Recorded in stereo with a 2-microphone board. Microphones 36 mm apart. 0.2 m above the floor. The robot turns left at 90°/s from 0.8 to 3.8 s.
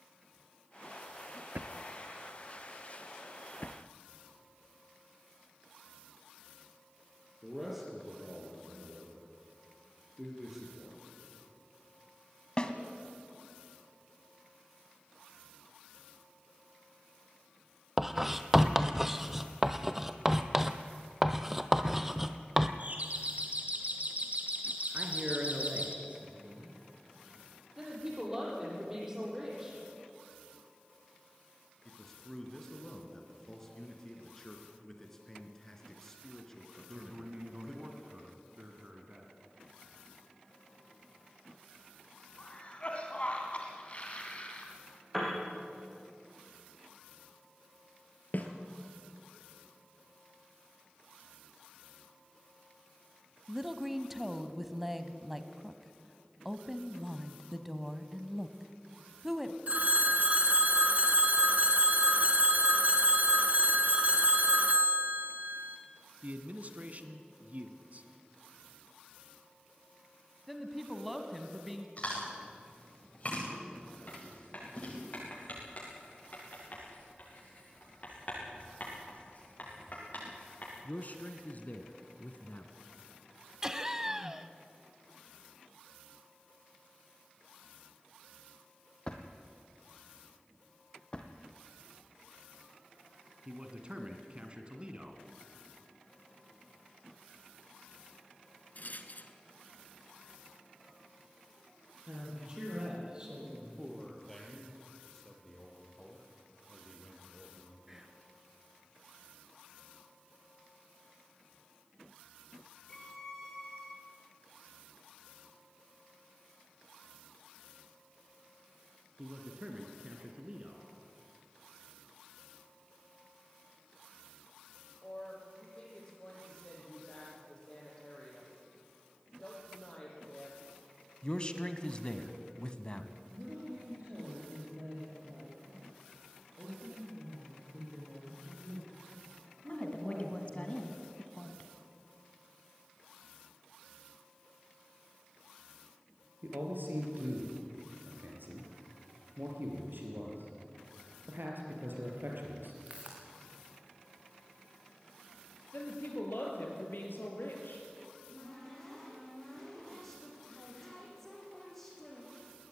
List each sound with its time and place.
1.6 s a drawer: 60° right (ahead or behind), 1.0 m; by 3.8 s 40° left (ahead or behind), 1.0 m
7.4 s a man speaking: 5° right (ahead or behind), 4.5 m
12.6 s a snare drum: 30° left (ahead or behind), 1.6 m
18.0 s writing: 5° right (ahead or behind), 1.0 m
22.8 s a doorbell: 45° right (ahead or behind), 2.5 m
24.9 s a man speaking: 35° right (ahead or behind), 3 m
27.8 s a woman speaking: 15° right (ahead or behind), 8 m
31.9 s a man speaking: 15° left (ahead or behind), 3 m
36.9 s a man speaking: 45° right (ahead or behind), 1.8 m
42.4 s a cough: 35° left (ahead or behind), 2 m
45.1 s a piano: centre (ahead or behind), 5.5 m
48.3 s a snare drum: 50° left (ahead or behind), 2 m
53.5 s a woman speaking: 5° right (ahead or behind), 1.1 m
59.7 s a phone ringing: 50° right (ahead or behind), 1.9 m
66.2 s a man speaking: 45° right (ahead or behind), 1.6 m
70.5 s a woman speaking: 5° right (ahead or behind), 1.3 m
72.0 s chewing: 40° left (ahead or behind), 10 m
74.1 s writing: 50° left (ahead or behind), 8.5 m
80.8 s a man speaking: 50° left (ahead or behind), 1.6 m
83.6 s laughter: 15° right (ahead or behind), 1.0 m
89.1 s a drawer: 25° left (ahead or behind), 1.9 m
93.5 s a man speaking: 30° right (ahead or behind), 2 m
98.8 s a rattle: 55° left (ahead or behind), 1.1 m
102.1 s a man speaking: 25° right (ahead or behind), 6.5 m
103.8 s a man speaking: 10° left (ahead or behind), 4.5 m
107.9 s whispering: 15° right (ahead or behind), 3 m
112.9 s a violin: 20° left (ahead or behind), 4 m
119.2 s a man speaking: 35° right (ahead or behind), 2.0 m
125.0 s a woman speaking: 25° left (ahead or behind), 7.5 m
131.2 s a man speaking: 30° left (ahead or behind), 1.4 m
133.3 s a woman speaking: 45° right (ahead or behind), 7 m
139.7 s a woman speaking: 35° left (ahead or behind), 1.6 m
146.4 s a man speaking: 70° right (ahead or behind), 5 m
152.9 s a pop: 40° right (ahead or behind), 4.5 m
155.7 s a woman speaking: 70° left (ahead or behind), 4.5 m
158.1 s a cupboard door: 10° left (ahead or behind), 6 m